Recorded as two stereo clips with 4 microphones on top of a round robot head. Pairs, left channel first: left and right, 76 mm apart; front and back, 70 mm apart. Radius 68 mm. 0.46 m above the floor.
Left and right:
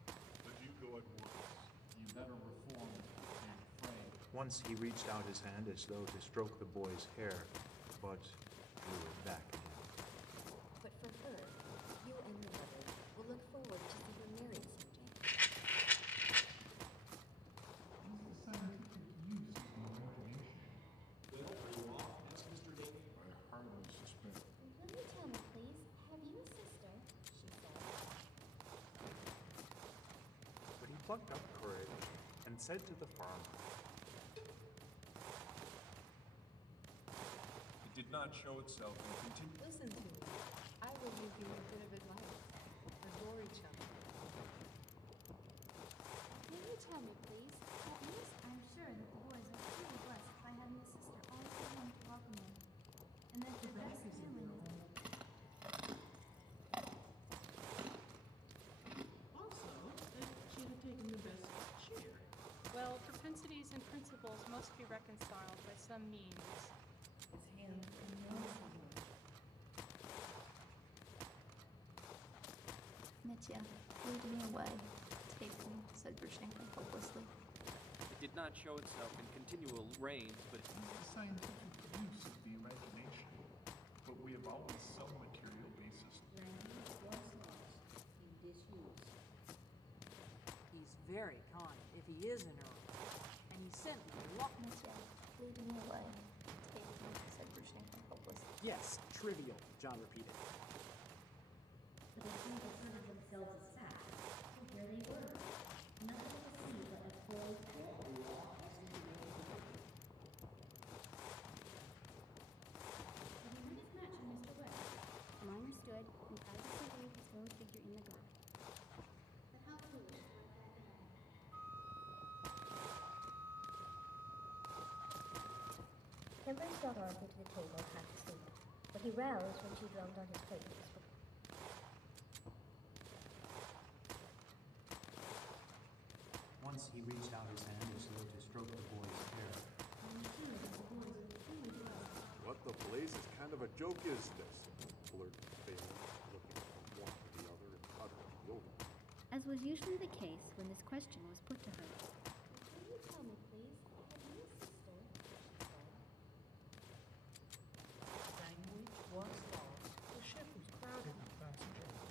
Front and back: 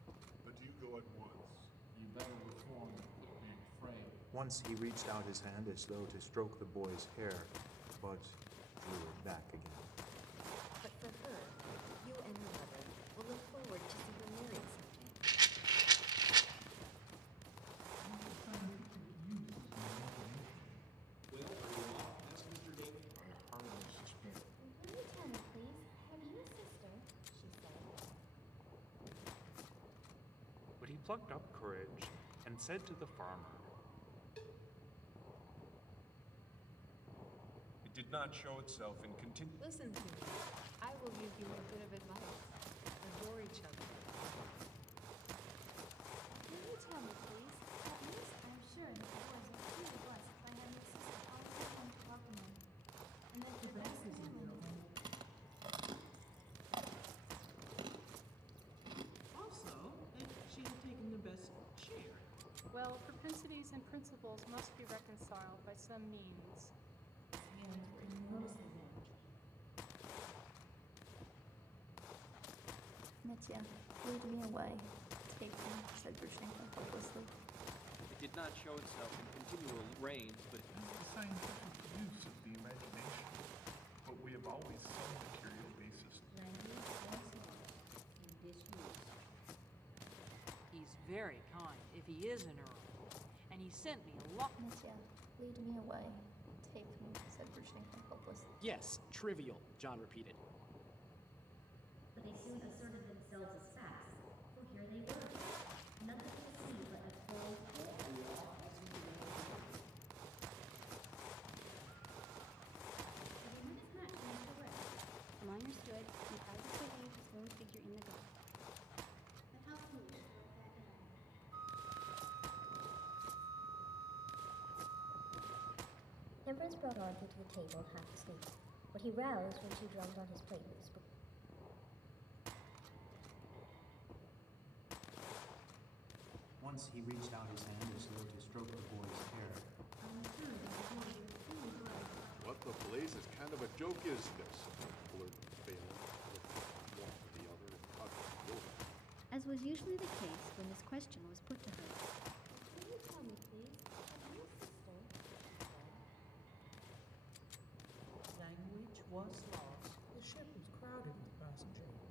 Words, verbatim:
But you go at once. You better reform your friend. Once he reached out his hand as though to stroke the boy's hair, but drew it back again. But for her, you and your mother will look forward to see her married someday. Bill, are you off? That's Mister Daly. I hardly suspect. Will you tell me, please? Have you a sister? She said. But he plucked up courage and said to the farmer, it did not show itself in continue. Listen to me. I will give you a bit of advice. Adore each other. Will you tell me, please? At least I'm sure that the boys are truly blessed by having a sister also come to welcome them. And that the best is in the also, that she had taken the best share. Well, propensities and principles must be reconciled by some means. Mitya, lead me away. Take me, said Grushenka hopelessly. It did not show itself in continual rain, but it's the scientific use of the imagination. But we have always some material basis. He's very kind, if he is an earl. And he sent me a lot. Mitya, lead me away. Take me, said Grushenka hopelessly. Yes, trivial, John repeated. But they soon asserted themselves as facts, so here they were. Nothing to see but a closed door. From what I understood, you tried to believe the stone figure in the garden. Well, how foolish. Temperance brought Arthur to the table half asleep, but he roused when she drummed on his fingers. Once he reached out his hand as though to stroke the boy's hair. What the blazes kind of a joke is this? Blurted Phelan, looking from one to the other and utter bewilderment. As was usually the case when this question was put to her. Can you tell me, please? Have you a sister? Language was lost. The ship was crowded with passengers.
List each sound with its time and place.
0.4 s a man speaking: 170° right, 1.5 m; by 1.7 s 125° right, 1.6 m
1.9 s a man speaking: 170° left, 4.5 m
4.3 s a man speaking: 165° right, 1.0 m
10.8 s a woman speaking: 85° left, 2 m
15.2 s a rattle: 160° left, 0.5 m
18.0 s a man speaking: 130° right, 3.5 m
21.3 s a man speaking: 145° right, 4.5 m
23.1 s a man speaking: 110° left, 3.5 m
24.6 s a woman speaking: 150° right, 1.8 m
30.8 s a man speaking: 110° left, 1.3 m
34.4 s a cowbell: 75° left, 2.5 m
37.9 s a man speaking: 105° left, 2 m
39.6 s a woman speaking: 100° left, 2.5 m
46.3 s a woman speaking: 135° right, 1.2 m
48.4 s a woman speaking: 155° left, 3.5 m
53.6 s a woman speaking: straight behind, 6 m
55.0 s chewing: 165° right, 1.3 m
59.3 s a woman speaking: 100° left, 5.5 m
62.7 s a woman speaking: straight behind, 1.0 m
67.3 s a woman speaking: 170° right, 8 m
73.2 s a woman speaking: 170° right, 1.3 m
78.1 s a man speaking: 40° right, 0.7 m
80.7 s a man speaking: 120° left, 3.5 m
86.3 s a woman speaking: 165° right, 7 m
90.7 s a woman speaking: 110° left, 1.0 m
94.6 s a woman speaking: 145° right, 1.8 m
98.6 s a man speaking: 75° left, 0.9 m
102.2 s a woman speaking: 125° left, 7 m
107.7 s a man speaking: 160° right, 7.5 m
113.4 s a woman speaking: 120° left, 9 m
115.4 s a woman speaking: 120° left, 1.0 m
119.5 s a woman speaking: 155° right, 8 m
121.5 s a flute: 160° right, 1.1 m
126.5 s a woman speaking: 165° right, 1.9 m
136.6 s a man speaking: 150° right, 3.5 m
140.0 s a woman speaking: 130° right, 7.5 m
142.4 s a man speaking: 100° right, 1.0 m
149.3 s a woman speaking: 50° right, 0.7 m
152.5 s a woman speaking: 155° right, 1.7 m
158.3 s a woman speaking: 165° right, 2.5 m
160.1 s a woman speaking: 25° left, 2 m